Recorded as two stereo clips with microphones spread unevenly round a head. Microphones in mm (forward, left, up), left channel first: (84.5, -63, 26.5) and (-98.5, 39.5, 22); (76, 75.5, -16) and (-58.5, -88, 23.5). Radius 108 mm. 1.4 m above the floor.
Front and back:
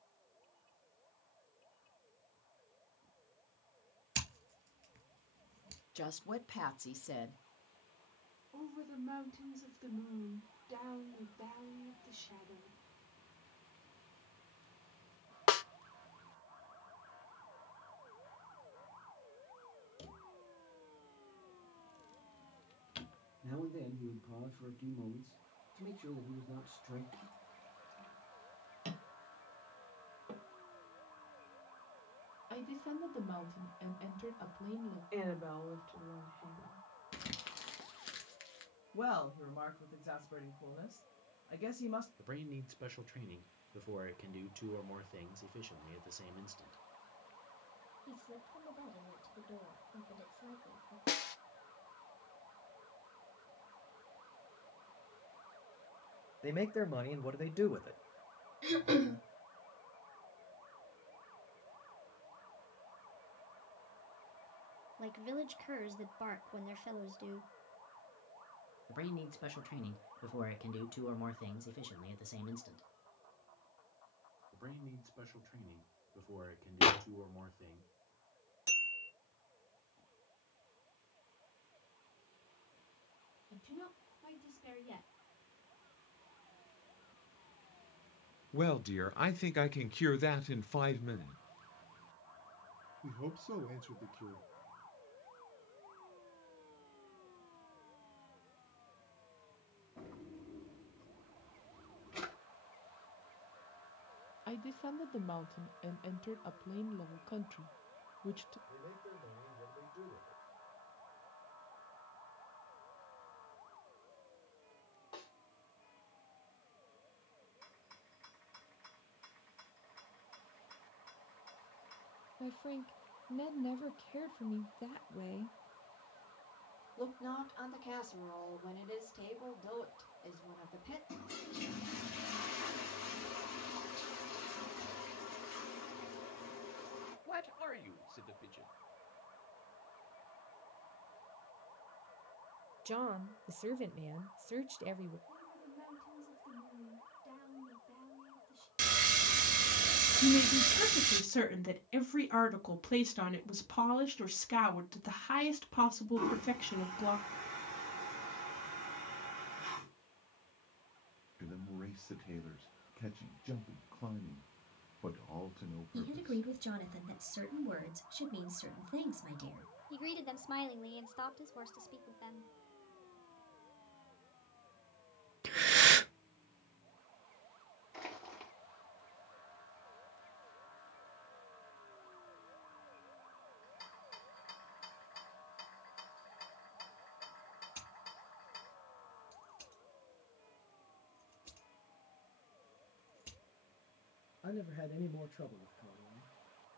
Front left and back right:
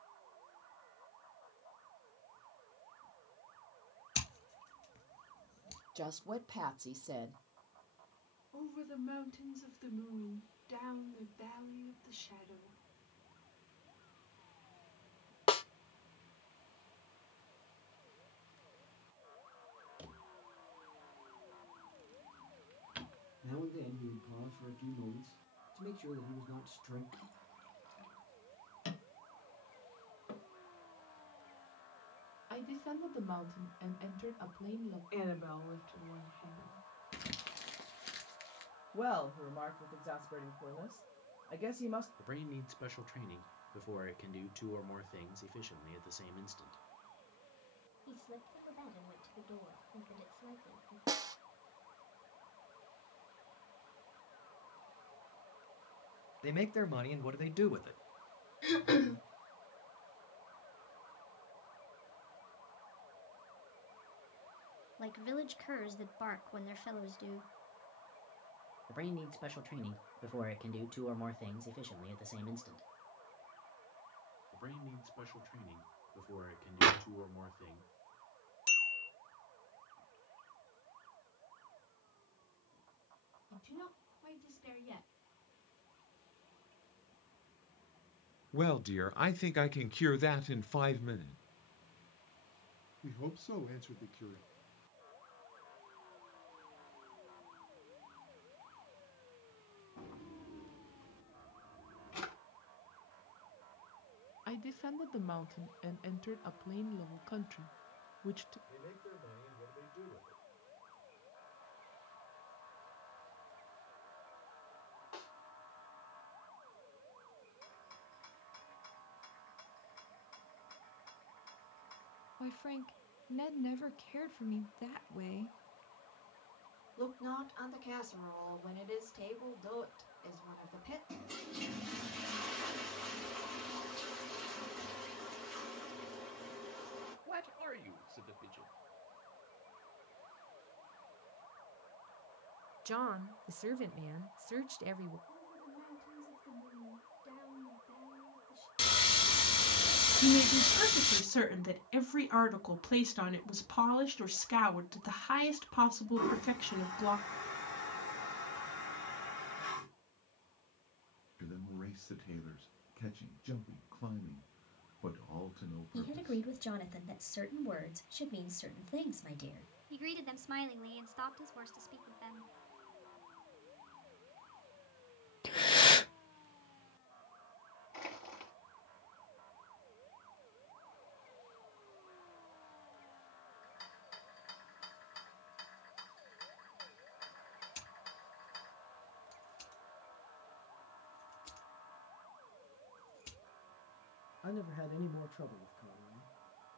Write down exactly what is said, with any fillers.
Just what Patsy said. Over the mountains of the moon, down the valley of the shadow. Now and then he would pause for a few moments to make sure that he was not striking. I descended the mountain and entered a plain lake. Annabelle lifted one hand. Well, he remarked with exasperating coolness, I guess he must... The brain needs special training before it can do two or more things efficiently at the same instant. He slipped from the bed and went to the door, opened it slightly, and... They make their money, and what do they do with it? Like village curs that bark when their fellows do. The brain needs special training before it can do two or more things efficiently at the same instant. The brain needs special training before it can do two or more things. I do not quite despair yet. Well, dear, I think I can cure that in five minutes. We hope so, answered the curate. I descended the mountain and entered a plain level country, which... T- they make their money, and what do they do with it? Why, Frank, Ned never cared for me that way. Look not on the casserole when it is table d'hote, is one of the pet... What are you? Said the pigeon. John, the servant man, searched everywhere. Over the mountains of the moon, down the valley of the shadow. You may be perfectly certain that every article placed on it was polished or scoured to the highest possible perfection of gloss. Them race the tailors, catching, jumping, climbing, but all to no purpose. He had agreed with Jonathan that certain words should mean certain things, my dear. He greeted them smilingly and stopped his horse to speak with them. I never had any more trouble with Conway.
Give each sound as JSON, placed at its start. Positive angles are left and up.
{"t": 4.2, "sound": "scissors", "azimuth_deg": 115, "distance_m": 2.5}
{"t": 6.0, "sound": "a woman speaking", "azimuth_deg": -55, "distance_m": 1.1}
{"t": 8.5, "sound": "a woman speaking", "azimuth_deg": 75, "distance_m": 4.0}
{"t": 15.5, "sound": "a snare drum", "azimuth_deg": -10, "distance_m": 0.6}
{"t": 20.0, "sound": "a drawer", "azimuth_deg": -70, "distance_m": 0.7}
{"t": 23.4, "sound": "a man speaking", "azimuth_deg": 55, "distance_m": 3.0}
{"t": 27.1, "sound": "a clink", "azimuth_deg": 90, "distance_m": 1.2}
{"t": 32.5, "sound": "a woman speaking", "azimuth_deg": 35, "distance_m": 3.5}
{"t": 35.1, "sound": "a woman speaking", "azimuth_deg": 60, "distance_m": 5.5}
{"t": 37.1, "sound": "crumpling", "azimuth_deg": 5, "distance_m": 1.8}
{"t": 38.9, "sound": "a woman speaking", "azimuth_deg": -35, "distance_m": 1.7}
{"t": 42.2, "sound": "a man speaking", "azimuth_deg": 95, "distance_m": 1.1}
{"t": 48.1, "sound": "a woman speaking", "azimuth_deg": 40, "distance_m": 3.5}
{"t": 51.1, "sound": "a snare drum", "azimuth_deg": -65, "distance_m": 0.6}
{"t": 56.4, "sound": "a man speaking", "azimuth_deg": 50, "distance_m": 1.1}
{"t": 58.6, "sound": "throat clearing", "azimuth_deg": 90, "distance_m": 2.5}
{"t": 65.0, "sound": "a woman speaking", "azimuth_deg": 90, "distance_m": 1.0}
{"t": 68.9, "sound": "a man speaking", "azimuth_deg": -35, "distance_m": 1.2}
{"t": 74.5, "sound": "a man speaking", "azimuth_deg": 75, "distance_m": 2.5}
{"t": 76.8, "sound": "a clap", "azimuth_deg": -90, "distance_m": 0.9}
{"t": 78.7, "sound": "a bell", "azimuth_deg": 70, "distance_m": 4.5}
{"t": 83.5, "sound": "a woman speaking", "azimuth_deg": 50, "distance_m": 4.0}
{"t": 88.5, "sound": "a man speaking", "azimuth_deg": 15, "distance_m": 0.8}
{"t": 93.0, "sound": "a man speaking", "azimuth_deg": 95, "distance_m": 0.9}
{"t": 100.0, "sound": "a drawer", "azimuth_deg": 60, "distance_m": 4.5}
{"t": 104.5, "sound": "a woman speaking", "azimuth_deg": 35, "distance_m": 0.7}
{"t": 108.7, "sound": "a man speaking", "azimuth_deg": 80, "distance_m": 5.0}
{"t": 115.1, "sound": "a snare drum", "azimuth_deg": 40, "distance_m": 2.5}
{"t": 117.6, "sound": "a rattle", "azimuth_deg": 55, "distance_m": 5.5}
{"t": 122.4, "sound": "a woman speaking", "azimuth_deg": 40, "distance_m": 0.8}
{"t": 127.0, "sound": "a woman speaking", "azimuth_deg": 40, "distance_m": 3.5}
{"t": 131.1, "sound": "a toilet flushing", "azimuth_deg": -35, "distance_m": 2.0}
{"t": 137.3, "sound": "a man speaking", "azimuth_deg": -80, "distance_m": 1.1}
{"t": 142.8, "sound": "a woman speaking", "azimuth_deg": -150, "distance_m": 0.6}
{"t": 145.3, "sound": "a woman speaking", "azimuth_deg": 60, "distance_m": 5.0}
{"t": 148.8, "sound": "sawing", "azimuth_deg": 120, "distance_m": 1.1}
{"t": 150.2, "sound": "a woman speaking", "azimuth_deg": 25, "distance_m": 2.0}
{"t": 156.2, "sound": "a toilet flushing", "azimuth_deg": 90, "distance_m": 4.0}
{"t": 161.4, "sound": "a man speaking", "azimuth_deg": 55, "distance_m": 1.4}
{"t": 165.9, "sound": "a woman speaking", "azimuth_deg": 100, "distance_m": 2.0}
{"t": 169.9, "sound": "a woman speaking", "azimuth_deg": -100, "distance_m": 0.9}
{"t": 175.4, "sound": "breathing", "azimuth_deg": 125, "distance_m": 0.5}
{"t": 177.9, "sound": "crushing", "azimuth_deg": 60, "distance_m": 5.5}
{"t": 183.6, "sound": "a rattle", "azimuth_deg": 20, "distance_m": 2.5}
{"t": 187.8, "sound": "scissors", "azimuth_deg": 70, "distance_m": 5.0}
{"t": 194.4, "sound": "a man speaking", "azimuth_deg": 25, "distance_m": 1.1}